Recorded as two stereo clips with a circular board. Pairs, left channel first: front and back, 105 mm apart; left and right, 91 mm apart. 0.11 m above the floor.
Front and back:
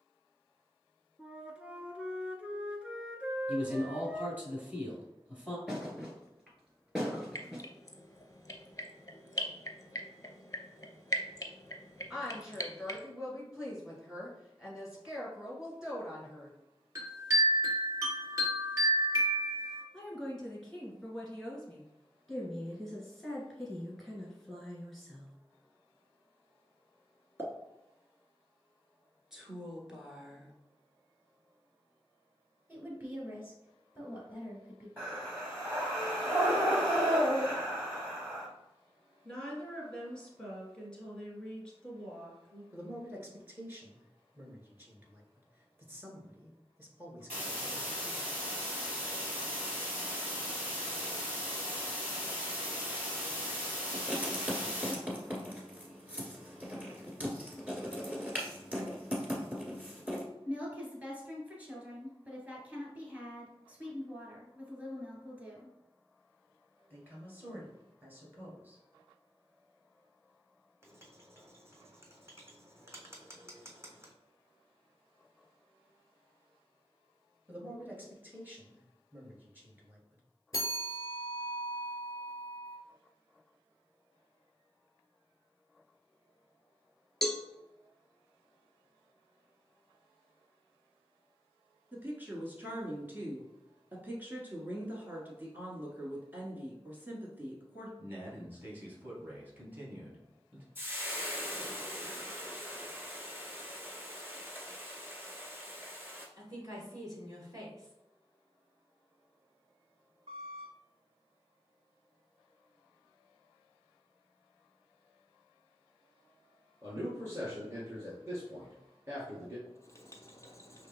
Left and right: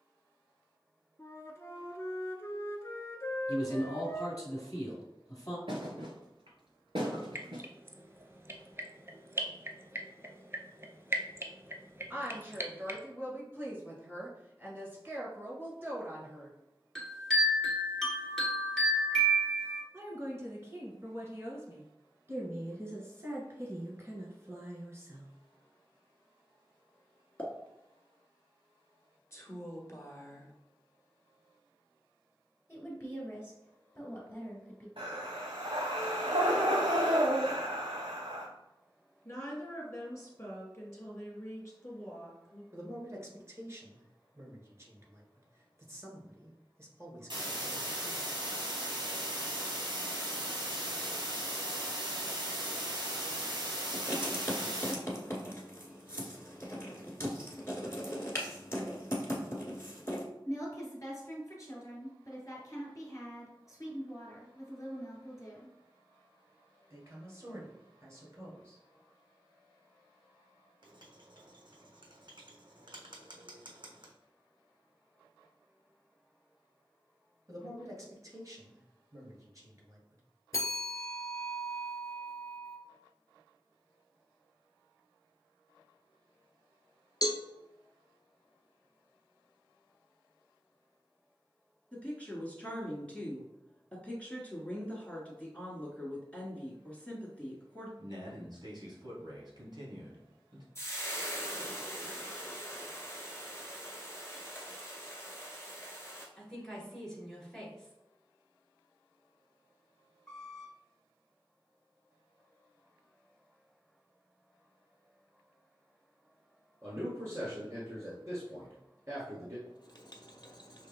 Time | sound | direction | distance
1.2 | a flute | 110° left | 0.7 m
3.5 | a man speaking | 110° left | 1.6 m
5.7 | a thud | 100° right | 1.8 m
7.3 | dripping | 40° right | 0.6 m
12.1 | a woman speaking | 115° right | 1.4 m
16.9 | a chime | 170° left | 1.6 m
19.9 | a woman speaking | 85° right | 1.7 m
22.3 | a woman speaking | 85° right | 1.2 m
27.4 | a pop | 150° left | 1.2 m
29.3 | a woman speaking | 100° left | 1.2 m
32.7 | a woman speaking | 130° left | 2.0 m
35.0 | breathing | 110° right | 1.7 m
39.2 | a woman speaking | 75° left | 1.6 m
42.7 | a man speaking | 125° right | 1.2 m
47.3 | a hiss | 110° right | 1.9 m
53.9 | writing | 115° left | 1.4 m
60.5 | a woman speaking | 115° left | 1.8 m
66.9 | a woman speaking | 125° right | 1.9 m
70.8 | writing | 115° right | 0.9 m
77.5 | a man speaking | 115° right | 1.8 m
80.5 | a bell | 45° left | 0.8 m
87.2 | a cowbell | 85° left | 0.6 m
91.9 | a woman speaking | 140° left | 1.2 m
98.0 | a man speaking | 115° right | 2.0 m
100.8 | frying | 125° left | 1.1 m
106.4 | a woman speaking | 170° left | 1.5 m
110.3 | a squeak | 175° left | 0.8 m
116.8 | a man speaking | 130° right | 1.5 m
119.7 | writing | 60° left | 0.7 m